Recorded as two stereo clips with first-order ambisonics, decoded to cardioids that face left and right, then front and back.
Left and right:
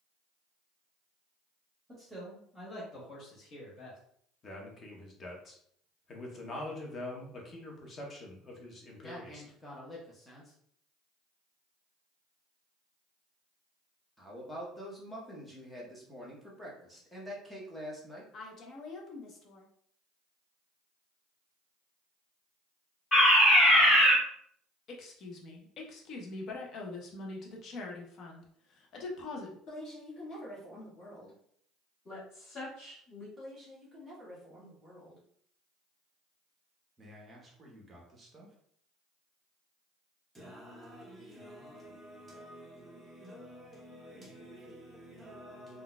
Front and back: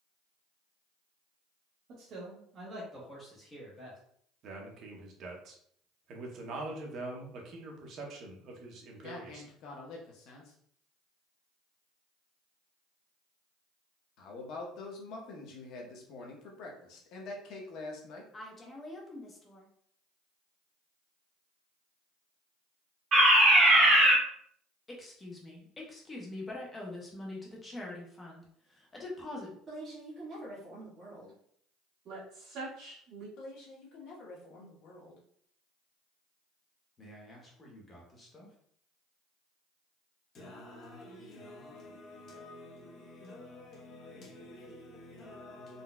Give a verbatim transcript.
But still, I like the horses here best. Then came his debts, and with the knowledge of them, a keener perception of his That imperious. ain't gonna lick a sense. How about those muffins you had this morning for breakfast and that cake last night? I generally open this door. Excuse me, excuse me, but I owe this money to the charity fund. A deposit. Felicia, you can never reform the world. Let such le- Felicia, you can never reform the world. May I ask where you got this stuff?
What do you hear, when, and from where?
1.9 s a man speaking: 170° right, 1.0 m; by 4.0 s 55° left, 1.1 m
4.4 s a man speaking: 145° left, 0.7 m
9.0 s a man speaking: 10° left, 0.6 m
14.2 s a man speaking: 5° left, 0.8 m
18.3 s a woman speaking: 65° left, 0.6 m
23.1 s a fire alarm: 140° left, 1.4 m
24.9 s a woman speaking: 70° left, 0.5 m
29.7 s a woman speaking: 115° left, 1.1 m
32.0 s a woman speaking: 140° left, 1.9 m
33.4 s a woman speaking: 10° right, 0.9 m
37.0 s a man speaking: 40° right, 0.7 m
40.4 s singing: 15° right, 0.6 m